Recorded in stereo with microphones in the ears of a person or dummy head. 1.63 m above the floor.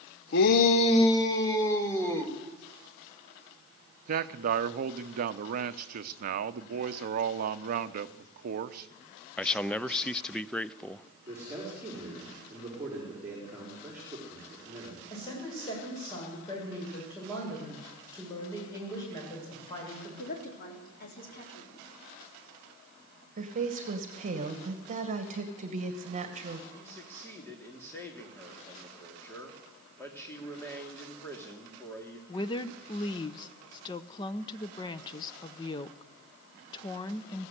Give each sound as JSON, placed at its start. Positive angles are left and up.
{"t": 0.3, "sound": "a shout", "side_deg": 60, "distance_m": 0.8}
{"t": 4.1, "sound": "a man speaking", "side_deg": -45, "distance_m": 0.9}
{"t": 9.4, "sound": "a man speaking", "side_deg": 0, "distance_m": 0.5}
{"t": 11.3, "sound": "a man speaking", "side_deg": -5, "distance_m": 5.0}
{"t": 15.1, "sound": "a woman speaking", "side_deg": 25, "distance_m": 8.0}
{"t": 20.2, "sound": "a woman speaking", "side_deg": 60, "distance_m": 4.0}
{"t": 23.4, "sound": "a woman speaking", "side_deg": -35, "distance_m": 2.0}
{"t": 26.7, "sound": "a man speaking", "side_deg": 20, "distance_m": 3.0}
{"t": 32.3, "sound": "a woman speaking", "side_deg": 20, "distance_m": 0.9}